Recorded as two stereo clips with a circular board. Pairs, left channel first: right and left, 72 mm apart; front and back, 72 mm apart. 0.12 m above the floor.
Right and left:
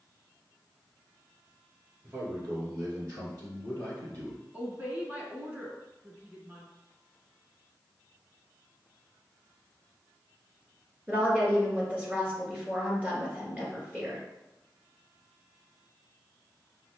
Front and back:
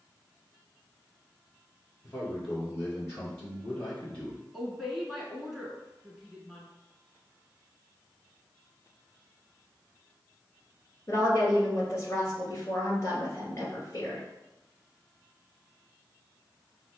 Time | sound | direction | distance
2.0 | a man speaking | 35° left | 1.9 m
4.5 | a woman speaking | 100° left | 1.0 m
11.1 | a woman speaking | 25° left | 1.5 m